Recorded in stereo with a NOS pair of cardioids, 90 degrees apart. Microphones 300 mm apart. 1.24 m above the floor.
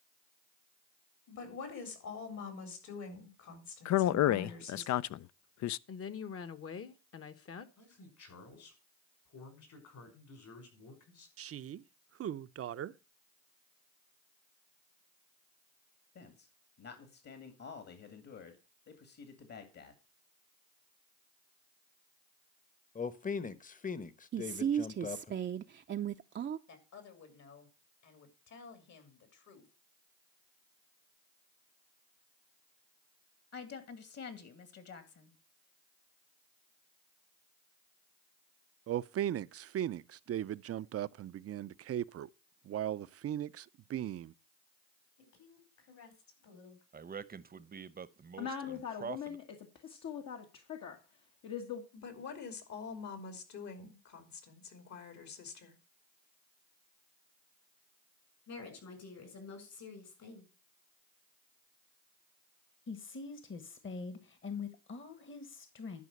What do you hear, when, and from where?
1.3 s a woman speaking: 70° left, 4 m
3.9 s a man speaking: 65° left, 0.6 m
5.9 s a woman speaking: 50° left, 1.3 m
7.8 s a man speaking: 65° left, 5.5 m
11.4 s a woman speaking: 50° right, 0.7 m
16.1 s a man speaking: 55° left, 2.5 m
22.9 s a man speaking: 25° left, 1.0 m
24.3 s a woman speaking: 40° right, 0.5 m
26.7 s a woman speaking: 65° left, 3 m
33.5 s a woman speaking: 55° left, 2.5 m
38.9 s a man speaking: 50° right, 0.5 m
45.2 s a woman speaking: 70° left, 5 m
46.9 s a man speaking: 30° right, 0.8 m
48.4 s a woman speaking: 70° left, 1.7 m
51.9 s a woman speaking: 65° left, 3 m
58.5 s a woman speaking: 65° left, 7 m
62.9 s a woman speaking: 40° left, 1.5 m